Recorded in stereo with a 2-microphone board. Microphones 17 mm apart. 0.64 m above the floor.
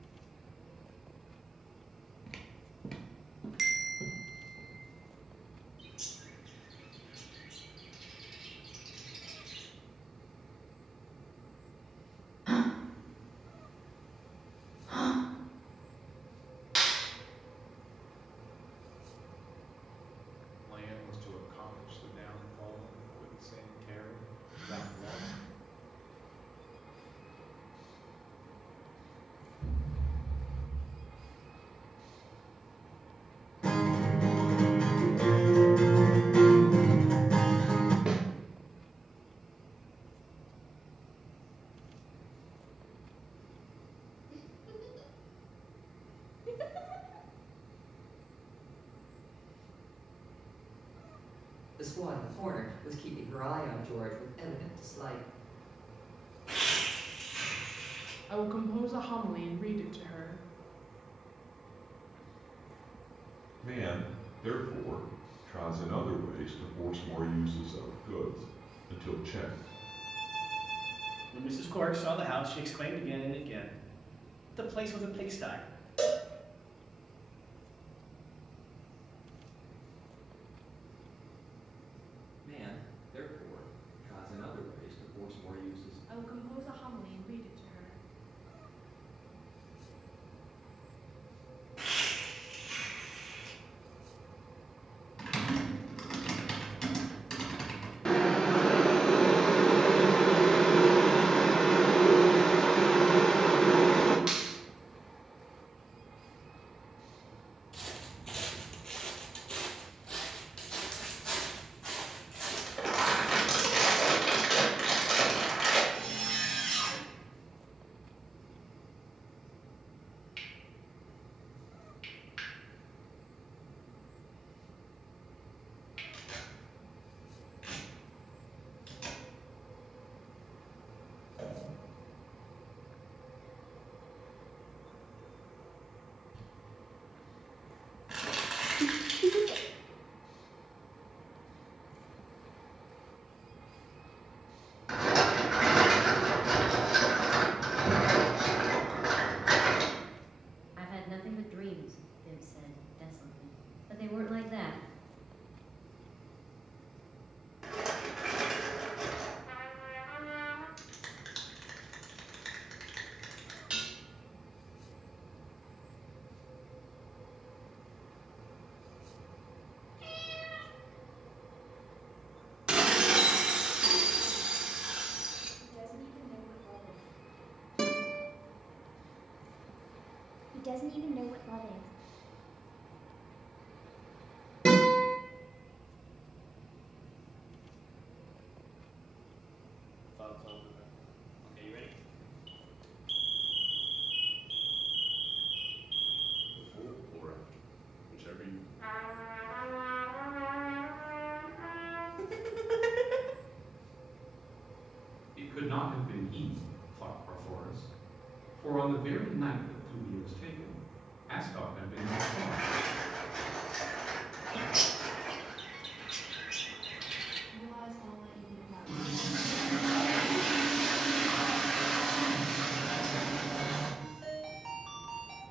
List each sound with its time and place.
2.3 s footsteps: centre (ahead or behind), 0.6 m; by 4.6 s 25° left (ahead or behind), 2 m
3.6 s a bell: 25° right (ahead or behind), 0.8 m
5.8 s a bird: 20° right (ahead or behind), 0.8 m
12.5 s a gasp: 40° left (ahead or behind), 1.3 m
16.8 s a clap: 5° left (ahead or behind), 1.2 m
20.7 s a man speaking: 45° left (ahead or behind), 0.9 m
24.4 s a phone buzzing: 35° right (ahead or behind), 1.1 m
29.6 s a thud: 20° right (ahead or behind), 1.3 m
33.6 s a guitar: 55° left (ahead or behind), 0.5 m
38.1 s a snare drum: 40° right (ahead or behind), 0.6 m
44.3 s a giggle: 10° left (ahead or behind), 1.7 m
46.5 s a giggle: 55° left (ahead or behind), 0.6 m
51.8 s a woman speaking: 55° left (ahead or behind), 1.7 m
56.5 s laughter: 25° left (ahead or behind), 1.4 m
58.3 s a woman speaking: 10° left (ahead or behind), 0.6 m
63.6 s a man speaking: 35° right (ahead or behind), 1.1 m
69.7 s a violin: 40° left (ahead or behind), 0.9 m
71.3 s a man speaking: 20° left (ahead or behind), 0.8 m
76.0 s a cowbell: 80° left, 0.8 m
82.4 s a man speaking: centre (ahead or behind), 1.3 m
86.1 s a woman speaking: 45° right (ahead or behind), 1.0 m
91.8 s laughter: 15° left (ahead or behind), 1.0 m
95.2 s typing on a keyboard: 30° left (ahead or behind), 1.0 m
98.0 s boiling: 50° left (ahead or behind), 0.5 m
104.3 s a clap: 20° right (ahead or behind), 0.6 m
107.7 s footsteps: 5° left (ahead or behind), 1.0 m; by 113.6 s 40° left (ahead or behind), 2.5 m
112.6 s crumpling: 10° left (ahead or behind), 1.3 m
115.9 s a zipper: 50° left (ahead or behind), 1.8 m
120.4 s cutlery clinking: 30° left (ahead or behind), 1.3 m
126.1 s tearing paper: 75° left (ahead or behind), 1.6 m
131.4 s a pop: 30° left (ahead or behind), 1.4 m
136.3 s crumpling: 35° right (ahead or behind), 1.0 m
138.8 s a giggle: 75° right (ahead or behind), 0.5 m
144.9 s a rattle: 20° right (ahead or behind), 2.5 m
150.8 s a woman speaking: 55° right (ahead or behind), 0.8 m
157.6 s a rattle: 20° right (ahead or behind), 1.0 m
159.4 s a trumpet: 55° left (ahead or behind), 0.9 m
160.8 s a finger snap: 15° left (ahead or behind), 0.9 m
163.7 s dishes clattering: 50° right (ahead or behind), 0.7 m
170.0 s a cat meowing: 35° left (ahead or behind), 2 m
172.7 s dishes clattering: 70° right (ahead or behind), 0.6 m
175.6 s a woman speaking: 40° left (ahead or behind), 1.1 m
177.8 s a guitar: 55° left (ahead or behind), 0.7 m
180.5 s a woman speaking: 10° right (ahead or behind), 0.5 m
184.7 s a guitar: 70° left (ahead or behind), 1.6 m
190.2 s an alarm: 10° left (ahead or behind), 0.6 m
196.6 s a man speaking: 35° left (ahead or behind), 1.4 m
198.8 s a trumpet: 70° left (ahead or behind), 1.3 m
202.2 s laughter: 10° right (ahead or behind), 0.6 m
205.4 s a man speaking: 25° left (ahead or behind), 2.5 m
212.0 s a rattle: 65° left (ahead or behind), 1.9 m
214.5 s a bird: 35° right (ahead or behind), 0.5 m
217.5 s a woman speaking: 35° right (ahead or behind), 1.5 m
218.9 s a toilet flushing: 45° left (ahead or behind), 2 m
224.0 s a ringtone: 10° right (ahead or behind), 1.2 m